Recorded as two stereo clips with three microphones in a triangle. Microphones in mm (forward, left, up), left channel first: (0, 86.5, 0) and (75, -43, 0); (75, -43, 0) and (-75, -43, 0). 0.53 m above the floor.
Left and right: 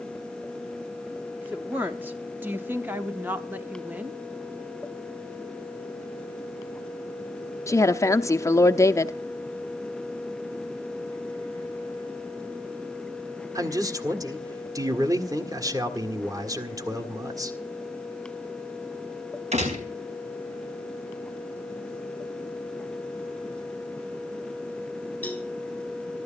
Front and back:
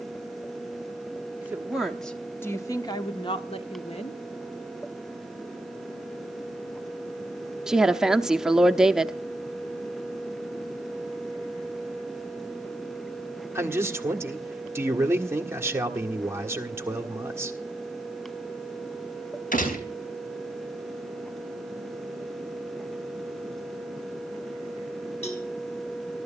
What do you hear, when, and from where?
1.4 s a woman speaking: 120° right, 1.0 m; by 4.2 s 15° left, 1.5 m
7.7 s a woman speaking: 100° left, 0.7 m
13.6 s a man speaking: 115° right, 1.7 m
19.5 s a gunshot: 20° right, 4.5 m
25.2 s a cowbell: 40° left, 3.5 m